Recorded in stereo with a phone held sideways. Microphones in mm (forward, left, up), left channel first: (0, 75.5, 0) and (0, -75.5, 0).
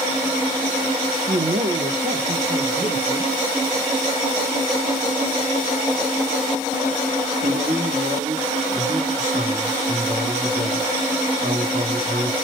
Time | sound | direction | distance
1.3 | a man speaking | 55° right (ahead or behind) | 0.6 m
7.4 | a man speaking | 60° right (ahead or behind) | 1.4 m